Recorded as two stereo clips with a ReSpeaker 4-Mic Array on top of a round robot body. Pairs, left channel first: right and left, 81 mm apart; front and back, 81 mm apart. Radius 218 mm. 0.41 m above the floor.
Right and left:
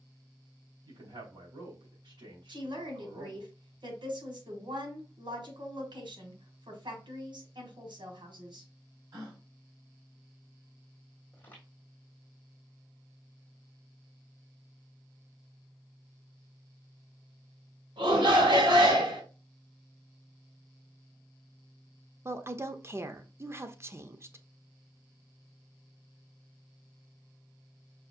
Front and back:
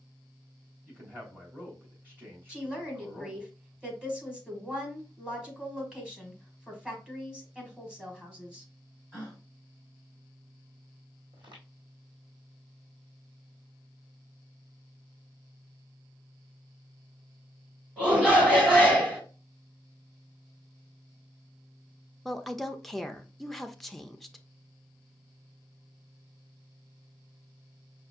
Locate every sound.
0.8 s a man speaking: 115° left, 3 m
2.5 s a woman speaking: 100° left, 2 m
9.1 s a gasp: 120° left, 3 m
11.3 s footsteps: 160° right, 1.5 m
18.0 s a shout: 105° left, 2.5 m
22.2 s a woman speaking: 85° left, 0.8 m